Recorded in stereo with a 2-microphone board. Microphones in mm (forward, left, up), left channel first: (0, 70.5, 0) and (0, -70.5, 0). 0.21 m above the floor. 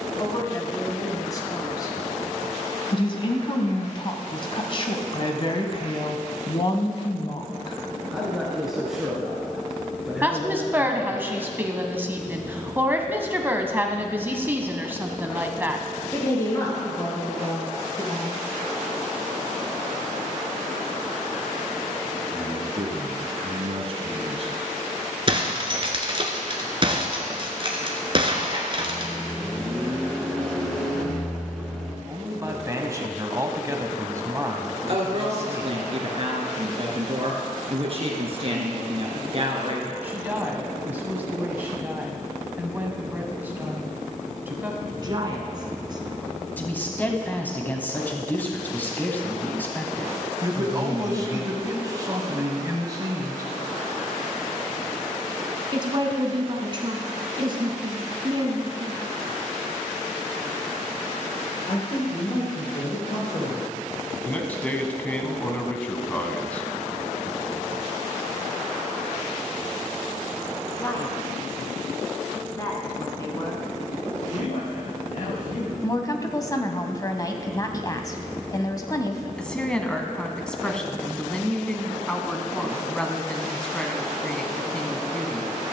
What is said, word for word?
Overhead there were many scars, but his incoming talk was cut short by a very pale, wan-looking monk. How did I feel so sure? Ask Miss Bird how she's feeling this evening, or if Mister Bird's having a busy season or something like that. It may be not going to go tonight. Only by banishing her altogether from his mind. A girl lamp gave a half from the open door, in which she had been standing looking up at the gallery. She died. This was the way she died. And when the breath was done, took up giants. To be steadfast against such inducements was scarcely to be expected. You could almost see the pitch softening in the scenes. Its weight will be but a trifle. It is nothing. No, nothing. I think we might be able to talk over it. The next day it came on a richer prize. A more comfortable summer home for a night could not be asked, and there was plenty of food. Assyrian art found expression in delineating outward form rather than in striving to create the theme of beauty.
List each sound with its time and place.
0.2 s a woman speaking: 25° left (ahead or behind), 2.0 m
2.9 s a woman speaking: 40° left (ahead or behind), 1.3 m
8.1 s a man speaking: 5° right (ahead or behind), 2.5 m
10.2 s a woman speaking: 15° right (ahead or behind), 1.2 m
16.1 s a woman speaking: 20° left (ahead or behind), 4 m
22.3 s a man speaking: 45° right (ahead or behind), 1.7 m
25.3 s breaking glass: 40° right (ahead or behind), 1.4 m
28.8 s a microwave: 5° left (ahead or behind), 2 m
32.0 s a man speaking: 25° right (ahead or behind), 1.1 m
34.9 s a woman speaking: 45° right (ahead or behind), 2.5 m
40.0 s a woman speaking: 15° right (ahead or behind), 1.8 m
45.0 s a woman speaking: 30° right (ahead or behind), 1.7 m
46.6 s a man speaking: 15° left (ahead or behind), 1.6 m
50.4 s a man speaking: 25° right (ahead or behind), 1.7 m
55.7 s a woman speaking: 35° right (ahead or behind), 1.8 m
61.7 s a man speaking: 40° left (ahead or behind), 5 m
64.2 s a man speaking: 10° left (ahead or behind), 1.5 m
70.7 s a woman speaking: 25° left (ahead or behind), 2 m
74.2 s a man speaking: 75° left (ahead or behind), 3.5 m
75.8 s a woman speaking: 25° left (ahead or behind), 1.1 m
79.4 s a woman speaking: 5° left (ahead or behind), 1.4 m